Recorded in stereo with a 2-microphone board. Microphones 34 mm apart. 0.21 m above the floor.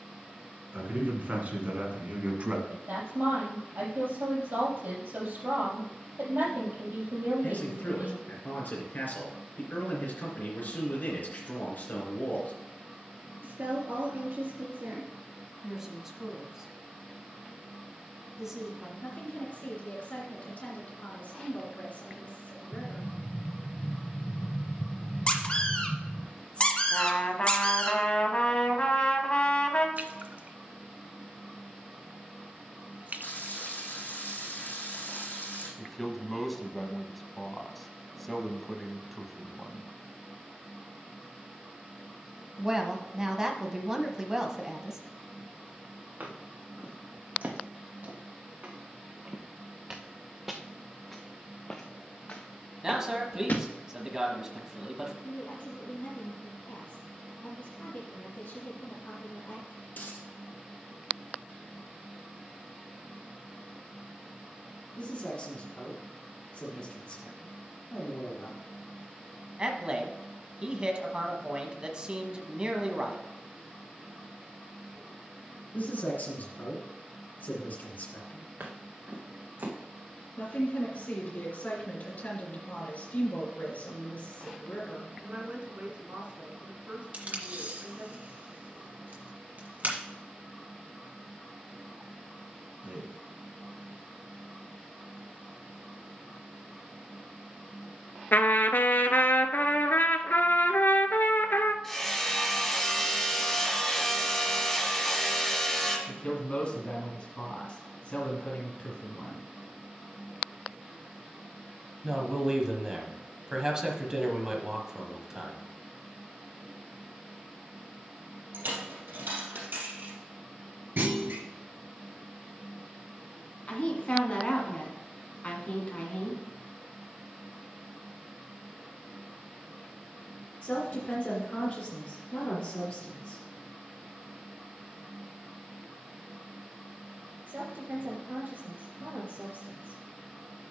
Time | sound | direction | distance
0.7 | a man speaking | 60° right (ahead or behind) | 2.5 m
2.7 | a woman speaking | 75° right (ahead or behind) | 4.5 m
7.4 | a man speaking | 55° left (ahead or behind) | 3 m
13.4 | a woman speaking | 70° right (ahead or behind) | 4.5 m
15.6 | a woman speaking | 15° right (ahead or behind) | 1.9 m
19.0 | a woman speaking | 50° left (ahead or behind) | 3 m
22.7 | an explosion | centre (ahead or behind) | 0.9 m
25.3 | a squeak | 35° left (ahead or behind) | 1.3 m
26.9 | a trumpet | 35° left (ahead or behind) | 0.8 m
30.0 | a splash | 50° right (ahead or behind) | 0.5 m
33.2 | frying | 80° left | 3 m
35.8 | a man speaking | 5° left (ahead or behind) | 1.2 m
42.6 | a woman speaking | 15° right (ahead or behind) | 1.1 m
46.2 | footsteps | 70° right (ahead or behind) | 3 m
52.8 | a man speaking | 20° right (ahead or behind) | 1.4 m
55.2 | a woman speaking | 60° left (ahead or behind) | 2 m
59.9 | a dropped coin | 70° left (ahead or behind) | 2.5 m
65.0 | a man speaking | 35° left (ahead or behind) | 2 m
69.6 | a man speaking | 30° right (ahead or behind) | 1.3 m
75.7 | a man speaking | 65° left (ahead or behind) | 2.5 m
78.6 | footsteps | 85° right | 2 m
80.4 | a woman speaking | 55° left (ahead or behind) | 3 m
85.2 | a woman speaking | 40° right (ahead or behind) | 2 m
87.1 | tape being pulled | 55° right (ahead or behind) | 1.7 m
92.8 | a man speaking | 40° right (ahead or behind) | 3 m
98.3 | a trumpet | 70° left (ahead or behind) | 0.5 m
101.8 | hammering | 10° left (ahead or behind) | 1.7 m
106.1 | a man speaking | 35° left (ahead or behind) | 2.5 m
112.0 | a man speaking | 20° right (ahead or behind) | 1.3 m
118.5 | a dropped coin | 75° right (ahead or behind) | 3 m
121.0 | a clunk | 75° right (ahead or behind) | 1.7 m
123.7 | a woman speaking | 40° left (ahead or behind) | 2 m
130.6 | a woman speaking | 40° left (ahead or behind) | 2.5 m
137.5 | a woman speaking | 75° right (ahead or behind) | 4 m